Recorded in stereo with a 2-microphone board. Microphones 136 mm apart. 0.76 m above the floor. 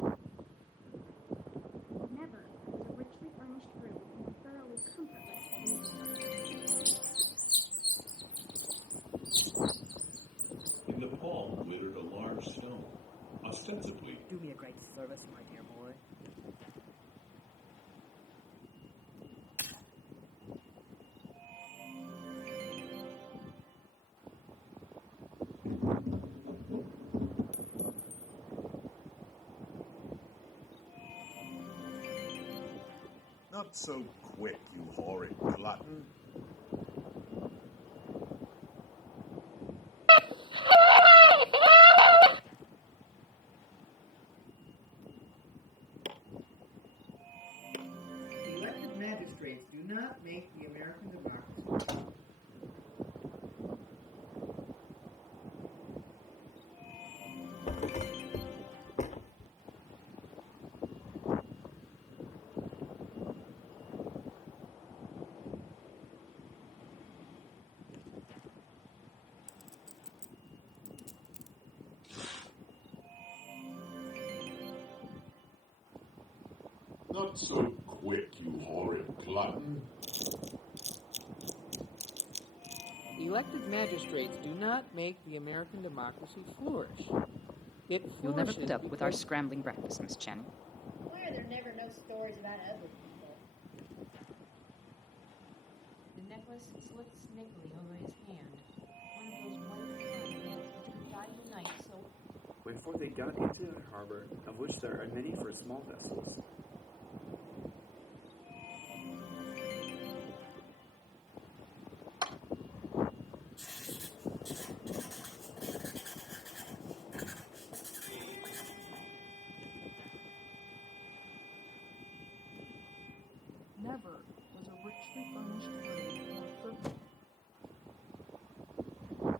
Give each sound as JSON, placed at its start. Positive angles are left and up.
{"t": 2.1, "sound": "a woman speaking", "side_deg": -5, "distance_m": 1.5}
{"t": 4.8, "sound": "a bird", "side_deg": -30, "distance_m": 8.5}
{"t": 10.9, "sound": "a man speaking", "side_deg": -55, "distance_m": 8.5}
{"t": 14.3, "sound": "a man speaking", "side_deg": -15, "distance_m": 0.8}
{"t": 19.6, "sound": "a splash", "side_deg": -15, "distance_m": 2.5}
{"t": 25.6, "sound": "tapping", "side_deg": -65, "distance_m": 1.3}
{"t": 27.5, "sound": "a clink", "side_deg": 50, "distance_m": 0.7}
{"t": 33.5, "sound": "a man speaking", "side_deg": 25, "distance_m": 1.1}
{"t": 40.1, "sound": "a scream", "side_deg": -35, "distance_m": 0.7}
{"t": 46.0, "sound": "chopping", "side_deg": -75, "distance_m": 1.9}
{"t": 48.5, "sound": "a man speaking", "side_deg": -85, "distance_m": 8.0}
{"t": 51.8, "sound": "a door slam", "side_deg": -30, "distance_m": 2.5}
{"t": 57.7, "sound": "a thud", "side_deg": 60, "distance_m": 0.6}
{"t": 69.5, "sound": "a clink", "side_deg": 5, "distance_m": 1.0}
{"t": 72.0, "sound": "tearing paper", "side_deg": -5, "distance_m": 9.0}
{"t": 77.1, "sound": "a man speaking", "side_deg": -35, "distance_m": 6.5}
{"t": 80.0, "sound": "chewing", "side_deg": -50, "distance_m": 0.9}
{"t": 83.2, "sound": "a man speaking", "side_deg": 40, "distance_m": 0.5}
{"t": 88.2, "sound": "a man speaking", "side_deg": 5, "distance_m": 0.6}
{"t": 91.1, "sound": "a woman speaking", "side_deg": -70, "distance_m": 4.5}
{"t": 96.2, "sound": "a woman speaking", "side_deg": -5, "distance_m": 4.5}
{"t": 101.0, "sound": "ticking", "side_deg": -35, "distance_m": 3.5}
{"t": 102.7, "sound": "a man speaking", "side_deg": -15, "distance_m": 2.5}
{"t": 112.2, "sound": "a clap", "side_deg": -30, "distance_m": 1.7}
{"t": 113.6, "sound": "writing", "side_deg": 0, "distance_m": 5.5}
{"t": 118.0, "sound": "a violin", "side_deg": -55, "distance_m": 5.0}
{"t": 123.8, "sound": "a woman speaking", "side_deg": -35, "distance_m": 1.2}
{"t": 126.8, "sound": "a whoosh", "side_deg": -5, "distance_m": 1.1}